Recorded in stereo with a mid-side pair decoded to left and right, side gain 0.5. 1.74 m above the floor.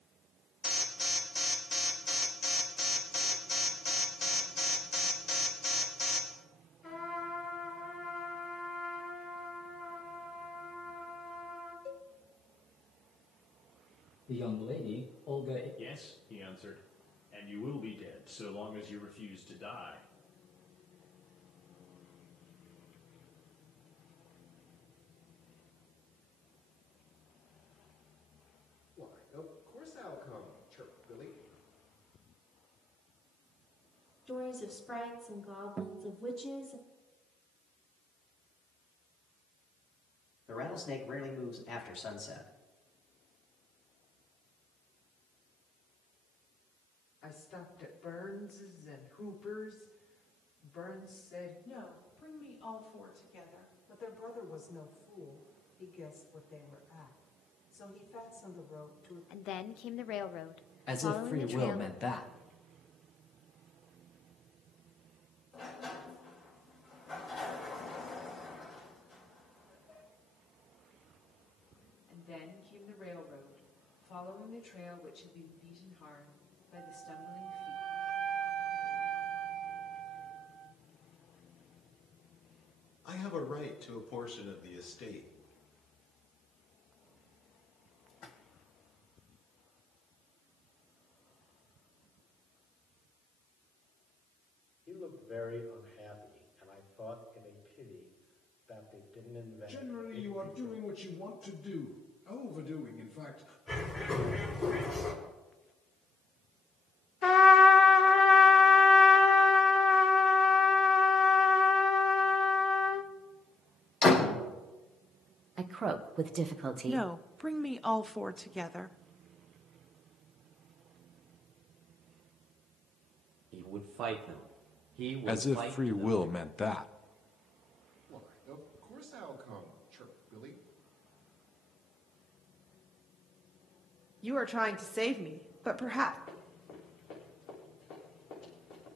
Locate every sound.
0.6 s an alarm: 35° left, 5 m
6.8 s a trumpet: 25° left, 6.5 m
11.8 s a cowbell: 45° left, 1.8 m
14.3 s a man speaking: 60° left, 2.5 m
15.8 s a man speaking: 40° left, 1.6 m
29.0 s a man speaking: 60° left, 6 m
34.3 s a woman speaking: 20° left, 5.5 m
35.8 s a guitar: 30° right, 0.6 m
40.5 s a man speaking: 55° left, 3 m
47.2 s a woman speaking: 65° left, 5 m
51.6 s a woman speaking: 70° left, 6.5 m
53.9 s a woman speaking: 55° left, 5 m
59.3 s a woman speaking: 65° left, 0.7 m
60.9 s a man speaking: 45° left, 1.6 m
65.5 s a sliding door: 45° left, 5 m
72.1 s a woman speaking: 60° left, 3.5 m
76.8 s a flute: 50° right, 1.1 m
83.0 s a man speaking: 65° left, 2 m
88.1 s a splash: 55° left, 1.9 m
94.9 s a man speaking: 35° left, 6 m
99.7 s a man speaking: 50° left, 3 m
103.7 s a bird: 30° left, 6 m
107.2 s a trumpet: 40° left, 1.1 m
114.0 s a door slam: 50° left, 5.5 m
115.6 s a woman speaking: 40° right, 1.5 m
116.9 s a woman speaking: 5° left, 0.6 m
123.5 s a man speaking: 65° right, 1.4 m
125.3 s a man speaking: 25° left, 0.8 m
128.1 s a man speaking: 65° right, 2.5 m
134.2 s a woman speaking: 5° right, 1.0 m
136.3 s running footsteps: 70° left, 6.5 m